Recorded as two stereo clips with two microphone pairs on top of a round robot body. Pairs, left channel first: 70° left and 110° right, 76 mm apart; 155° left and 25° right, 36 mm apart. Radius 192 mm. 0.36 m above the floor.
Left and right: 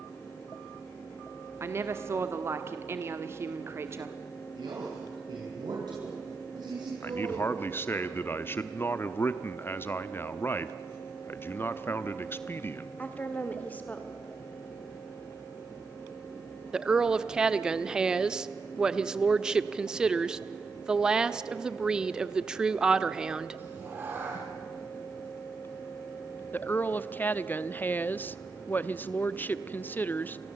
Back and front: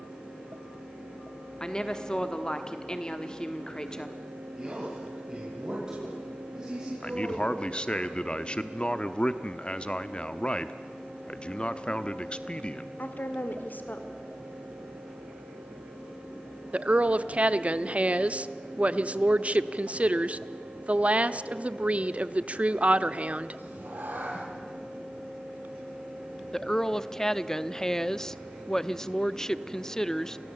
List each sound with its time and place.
1.6 s a woman speaking: 135° right, 1.6 m
4.5 s a man speaking: 90° right, 5.5 m
7.0 s a man speaking: 100° left, 1.2 m
13.0 s a woman speaking: 135° left, 2 m
16.7 s a woman speaking: 35° right, 1.1 m
23.6 s a cat meowing: 50° right, 4.5 m
26.5 s a woman speaking: 70° left, 0.9 m